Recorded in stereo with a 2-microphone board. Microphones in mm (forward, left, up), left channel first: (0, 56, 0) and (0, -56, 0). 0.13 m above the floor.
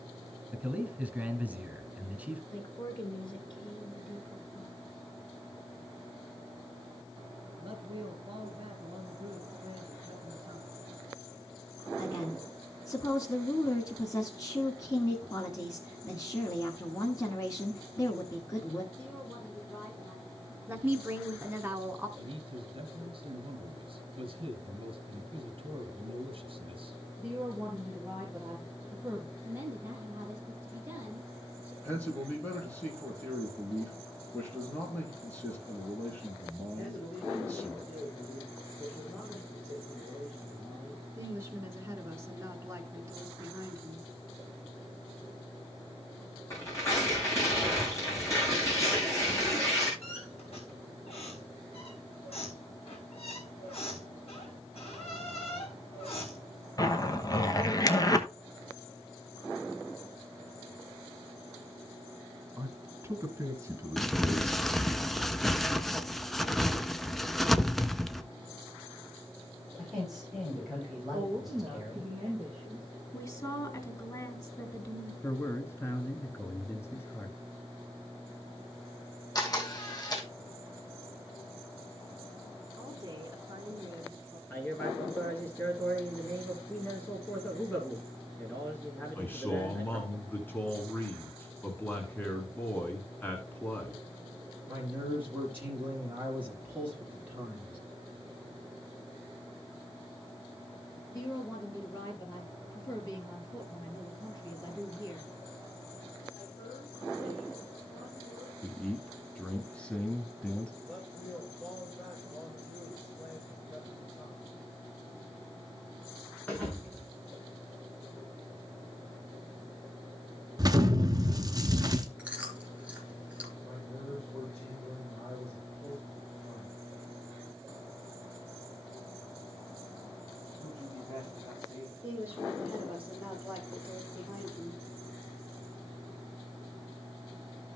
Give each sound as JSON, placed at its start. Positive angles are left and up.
{"t": 0.5, "sound": "a man speaking", "side_deg": -15, "distance_m": 1.2}
{"t": 2.5, "sound": "a woman speaking", "side_deg": 45, "distance_m": 1.7}
{"t": 7.6, "sound": "a man speaking", "side_deg": -40, "distance_m": 2.0}
{"t": 12.0, "sound": "a woman speaking", "side_deg": 30, "distance_m": 1.2}
{"t": 18.9, "sound": "a woman speaking", "side_deg": 10, "distance_m": 5.5}
{"t": 20.7, "sound": "a woman speaking", "side_deg": -15, "distance_m": 1.3}
{"t": 22.2, "sound": "a man speaking", "side_deg": -55, "distance_m": 2.5}
{"t": 27.2, "sound": "a woman speaking", "side_deg": -15, "distance_m": 2.5}
{"t": 29.4, "sound": "a woman speaking", "side_deg": -20, "distance_m": 3.5}
{"t": 31.8, "sound": "a man speaking", "side_deg": 15, "distance_m": 4.0}
{"t": 36.8, "sound": "a man speaking", "side_deg": 10, "distance_m": 6.0}
{"t": 41.2, "sound": "a woman speaking", "side_deg": -20, "distance_m": 1.9}
{"t": 46.5, "sound": "tearing paper", "side_deg": 25, "distance_m": 5.5}
{"t": 50.0, "sound": "a squeak", "side_deg": 60, "distance_m": 3.0}
{"t": 56.8, "sound": "a zipper", "side_deg": 35, "distance_m": 0.9}
{"t": 62.6, "sound": "a man speaking", "side_deg": -25, "distance_m": 1.7}
{"t": 64.0, "sound": "crumpling", "side_deg": 0, "distance_m": 0.5}
{"t": 69.8, "sound": "a man speaking", "side_deg": 0, "distance_m": 7.5}
{"t": 71.1, "sound": "a woman speaking", "side_deg": -5, "distance_m": 4.0}
{"t": 73.1, "sound": "a woman speaking", "side_deg": 30, "distance_m": 2.0}
{"t": 75.2, "sound": "a man speaking", "side_deg": 25, "distance_m": 1.5}
{"t": 79.3, "sound": "a camera shutter", "side_deg": 35, "distance_m": 2.5}
{"t": 82.8, "sound": "a woman speaking", "side_deg": -35, "distance_m": 2.5}
{"t": 84.5, "sound": "a man speaking", "side_deg": 15, "distance_m": 3.0}
{"t": 89.2, "sound": "a man speaking", "side_deg": 20, "distance_m": 1.8}
{"t": 94.7, "sound": "a man speaking", "side_deg": -15, "distance_m": 4.0}
{"t": 101.1, "sound": "a woman speaking", "side_deg": 35, "distance_m": 3.0}
{"t": 106.3, "sound": "a woman speaking", "side_deg": 5, "distance_m": 6.5}
{"t": 108.6, "sound": "a man speaking", "side_deg": 10, "distance_m": 1.0}
{"t": 110.8, "sound": "a man speaking", "side_deg": 5, "distance_m": 6.5}
{"t": 116.5, "sound": "a thud", "side_deg": 10, "distance_m": 4.0}
{"t": 120.6, "sound": "an explosion", "side_deg": -35, "distance_m": 0.9}
{"t": 122.2, "sound": "chewing", "side_deg": -15, "distance_m": 3.0}
{"t": 123.6, "sound": "a man speaking", "side_deg": 10, "distance_m": 5.0}
{"t": 130.6, "sound": "a man speaking", "side_deg": 30, "distance_m": 7.5}
{"t": 132.0, "sound": "a woman speaking", "side_deg": -15, "distance_m": 5.0}